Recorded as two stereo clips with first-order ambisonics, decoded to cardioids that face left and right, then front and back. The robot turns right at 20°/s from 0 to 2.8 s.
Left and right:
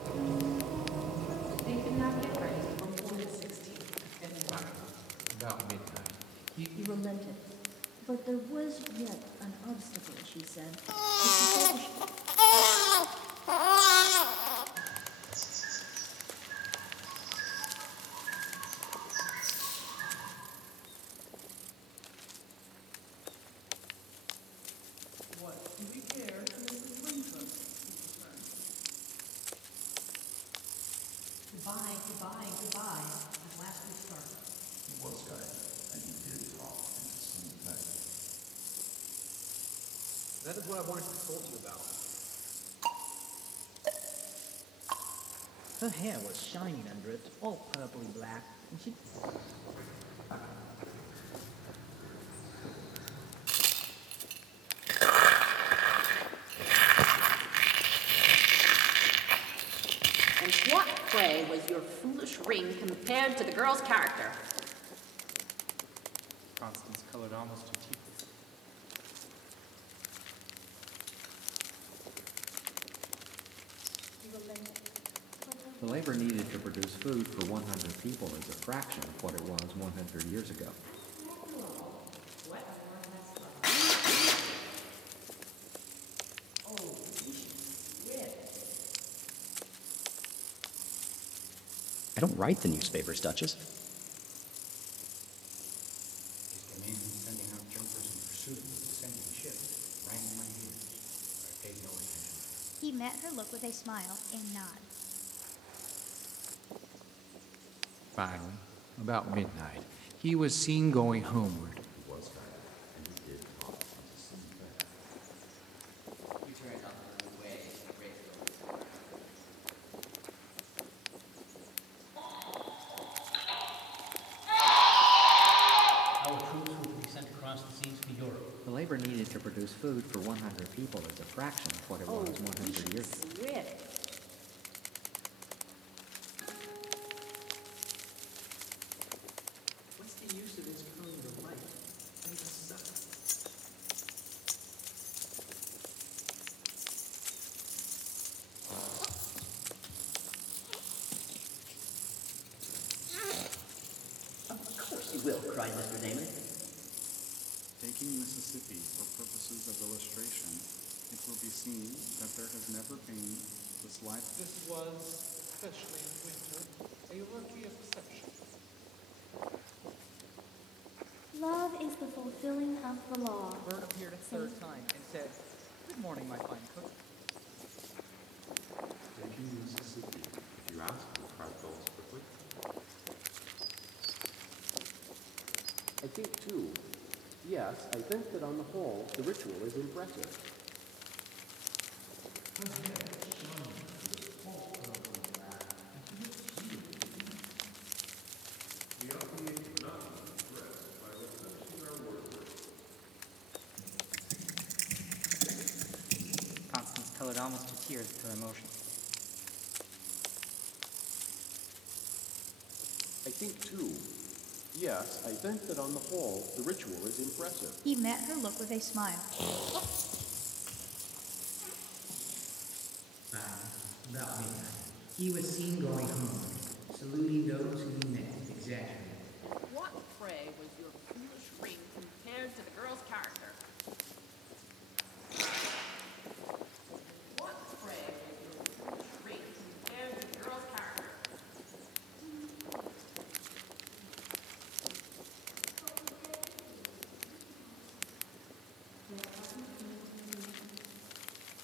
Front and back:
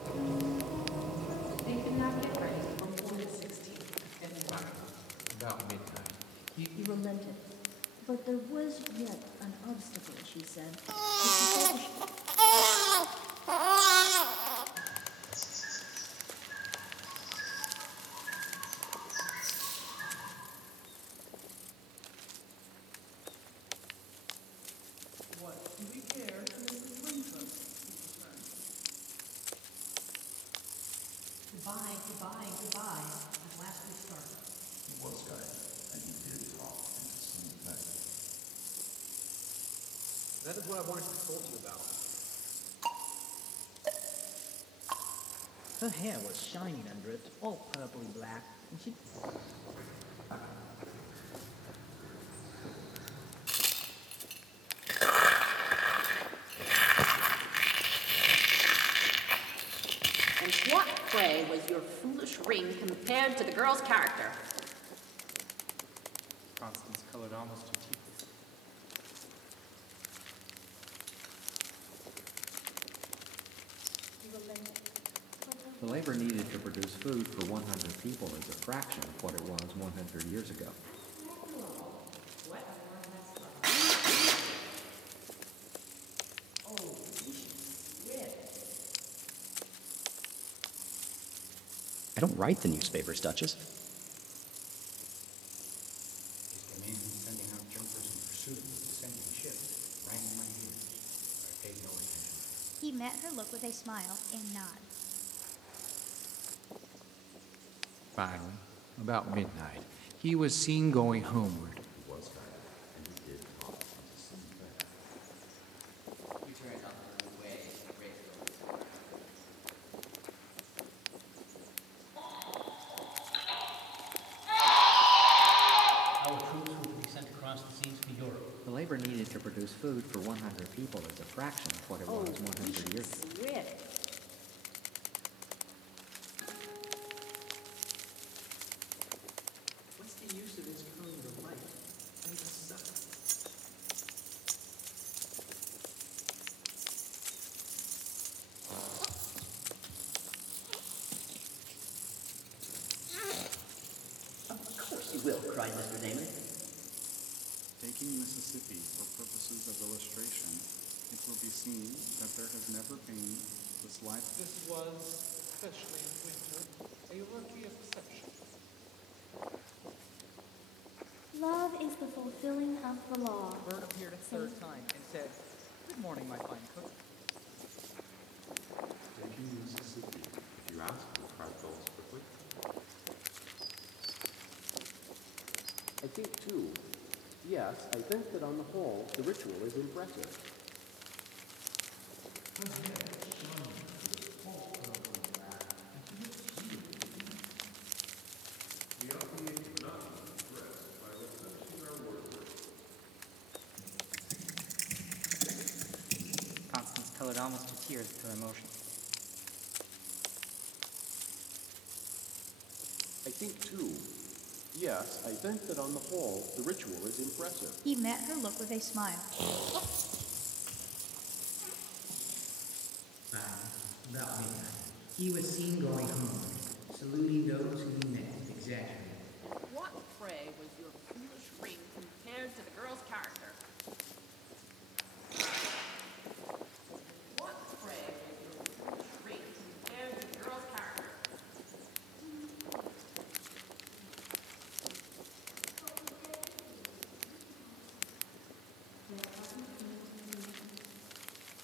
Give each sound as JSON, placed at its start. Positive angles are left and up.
{"t": 0.1, "sound": "a flute", "azimuth_deg": -25, "distance_m": 0.8}
{"t": 1.6, "sound": "a woman speaking", "azimuth_deg": -15, "distance_m": 7.0}
{"t": 4.5, "sound": "a man speaking", "azimuth_deg": -10, "distance_m": 3.5}
{"t": 6.8, "sound": "a woman speaking", "azimuth_deg": 5, "distance_m": 1.3}
{"t": 10.9, "sound": "a baby crying", "azimuth_deg": 115, "distance_m": 0.7}
{"t": 14.8, "sound": "a bird", "azimuth_deg": -70, "distance_m": 3.0}
{"t": 19.4, "sound": "a dropped coin", "azimuth_deg": 125, "distance_m": 7.0}
{"t": 25.3, "sound": "a woman speaking", "azimuth_deg": 115, "distance_m": 4.0}
{"t": 31.5, "sound": "a man speaking", "azimuth_deg": 125, "distance_m": 6.0}
{"t": 34.9, "sound": "a man speaking", "azimuth_deg": 20, "distance_m": 5.0}
{"t": 40.4, "sound": "a man speaking", "azimuth_deg": -145, "distance_m": 2.5}
{"t": 42.8, "sound": "ticking", "azimuth_deg": -115, "distance_m": 1.2}
{"t": 45.8, "sound": "a man speaking", "azimuth_deg": -60, "distance_m": 0.7}
{"t": 49.0, "sound": "a bird", "azimuth_deg": 90, "distance_m": 8.5}
{"t": 53.5, "sound": "a crack", "azimuth_deg": -90, "distance_m": 0.9}
{"t": 60.4, "sound": "a woman speaking", "azimuth_deg": -150, "distance_m": 1.6}
{"t": 66.6, "sound": "a man speaking", "azimuth_deg": -100, "distance_m": 1.5}
{"t": 68.0, "sound": "a pop", "azimuth_deg": 115, "distance_m": 1.3}
{"t": 74.2, "sound": "a woman speaking", "azimuth_deg": 30, "distance_m": 1.9}
{"t": 75.8, "sound": "a man speaking", "azimuth_deg": -135, "distance_m": 1.0}
{"t": 80.8, "sound": "a woman speaking", "azimuth_deg": 105, "distance_m": 8.5}
{"t": 83.6, "sound": "a drill", "azimuth_deg": 130, "distance_m": 2.0}
{"t": 86.6, "sound": "a woman speaking", "azimuth_deg": 75, "distance_m": 5.0}
{"t": 92.2, "sound": "a man speaking", "azimuth_deg": 145, "distance_m": 0.5}
{"t": 96.5, "sound": "a man speaking", "azimuth_deg": 30, "distance_m": 3.0}
{"t": 102.8, "sound": "a woman speaking", "azimuth_deg": 100, "distance_m": 0.7}
{"t": 108.2, "sound": "a man speaking", "azimuth_deg": -150, "distance_m": 0.5}
{"t": 112.0, "sound": "a man speaking", "azimuth_deg": 50, "distance_m": 2.5}
{"t": 116.5, "sound": "a man speaking", "azimuth_deg": 50, "distance_m": 5.0}
{"t": 122.2, "sound": "a baby crying", "azimuth_deg": 55, "distance_m": 4.5}
{"t": 126.2, "sound": "a man speaking", "azimuth_deg": 160, "distance_m": 4.0}
{"t": 128.7, "sound": "a man speaking", "azimuth_deg": -130, "distance_m": 0.9}
{"t": 132.1, "sound": "a woman speaking", "azimuth_deg": -30, "distance_m": 1.5}
{"t": 136.4, "sound": "a guitar", "azimuth_deg": 20, "distance_m": 7.5}
{"t": 140.0, "sound": "a man speaking", "azimuth_deg": 65, "distance_m": 2.5}
{"t": 141.9, "sound": "keys jangling", "azimuth_deg": 140, "distance_m": 1.1}
{"t": 148.6, "sound": "footsteps", "azimuth_deg": 135, "distance_m": 2.5}
{"t": 154.5, "sound": "a man speaking", "azimuth_deg": 150, "distance_m": 1.9}
{"t": 157.8, "sound": "a man speaking", "azimuth_deg": 165, "distance_m": 1.3}
{"t": 164.3, "sound": "a man speaking", "azimuth_deg": -160, "distance_m": 2.5}
{"t": 171.3, "sound": "a woman speaking", "azimuth_deg": 25, "distance_m": 1.5}
{"t": 173.6, "sound": "a man speaking", "azimuth_deg": -30, "distance_m": 0.8}
{"t": 179.1, "sound": "a man speaking", "azimuth_deg": -145, "distance_m": 2.0}
{"t": 180.6, "sound": "a man speaking", "azimuth_deg": 30, "distance_m": 1.9}
{"t": 183.6, "sound": "dishes clattering", "azimuth_deg": -95, "distance_m": 2.0}
{"t": 186.0, "sound": "a man speaking", "azimuth_deg": -25, "distance_m": 1.1}
{"t": 192.6, "sound": "a man speaking", "azimuth_deg": 20, "distance_m": 5.5}
{"t": 199.0, "sound": "a man speaking", "azimuth_deg": 50, "distance_m": 9.5}
{"t": 203.8, "sound": "typing on a keyboard", "azimuth_deg": -120, "distance_m": 3.0}
{"t": 206.7, "sound": "a man speaking", "azimuth_deg": 165, "distance_m": 1.2}
{"t": 213.2, "sound": "a man speaking", "azimuth_deg": 145, "distance_m": 1.2}
{"t": 217.8, "sound": "a woman speaking", "azimuth_deg": -130, "distance_m": 0.9}
{"t": 219.3, "sound": "footsteps", "azimuth_deg": 165, "distance_m": 1.2}
{"t": 223.3, "sound": "a man speaking", "azimuth_deg": 10, "distance_m": 9.0}
{"t": 229.4, "sound": "a woman speaking", "azimuth_deg": 100, "distance_m": 1.2}
{"t": 235.3, "sound": "crumpling", "azimuth_deg": 140, "distance_m": 8.0}
{"t": 237.1, "sound": "a woman speaking", "azimuth_deg": 110, "distance_m": 5.5}
{"t": 242.2, "sound": "a woman speaking", "azimuth_deg": 5, "distance_m": 8.0}
{"t": 249.1, "sound": "a woman speaking", "azimuth_deg": 20, "distance_m": 7.5}